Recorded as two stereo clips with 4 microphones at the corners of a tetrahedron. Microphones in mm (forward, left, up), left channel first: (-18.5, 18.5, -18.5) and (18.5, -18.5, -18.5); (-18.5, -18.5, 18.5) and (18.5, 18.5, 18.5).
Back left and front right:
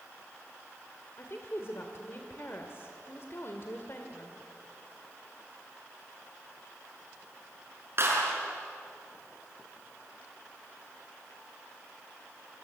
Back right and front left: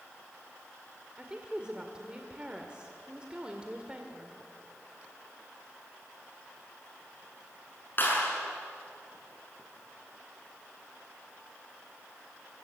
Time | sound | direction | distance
1.2 | a woman speaking | 110° left | 1.9 m
8.0 | a clap | 85° right | 6 m